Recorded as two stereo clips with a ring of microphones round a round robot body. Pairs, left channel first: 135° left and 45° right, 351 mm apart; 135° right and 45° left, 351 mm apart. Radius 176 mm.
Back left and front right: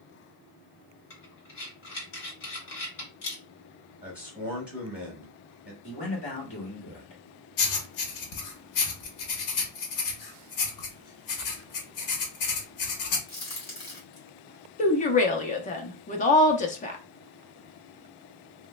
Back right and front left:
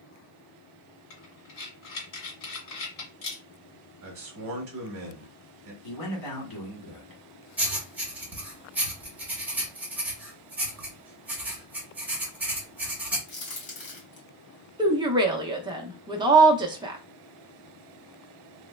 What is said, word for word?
I have sworn to amend that he went about doing good. Do Euralia, then, with all dispatch.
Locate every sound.
1.1 s breathing: 170° right, 1.4 m
4.0 s a man speaking: 40° left, 1.0 m
5.8 s a man speaking: 155° right, 2 m
7.6 s writing: 130° left, 0.9 m
13.3 s a crack: 160° right, 2.5 m
14.8 s a woman speaking: 105° left, 0.5 m